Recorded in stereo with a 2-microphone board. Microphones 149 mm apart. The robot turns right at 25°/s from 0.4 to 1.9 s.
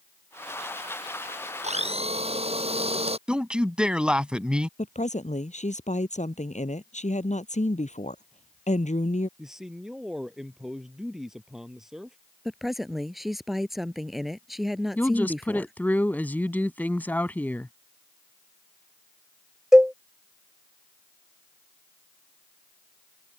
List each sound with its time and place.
1.6 s a blender: 50° right (ahead or behind); by 3.2 s 45° right (ahead or behind)
3.3 s a man speaking: 5° right (ahead or behind)
4.8 s a woman speaking: 55° left (ahead or behind)
9.4 s a man speaking: 5° right (ahead or behind)
12.4 s a woman speaking: centre (ahead or behind)
15.0 s a woman speaking: 10° left (ahead or behind)
19.7 s a cowbell: 5° right (ahead or behind)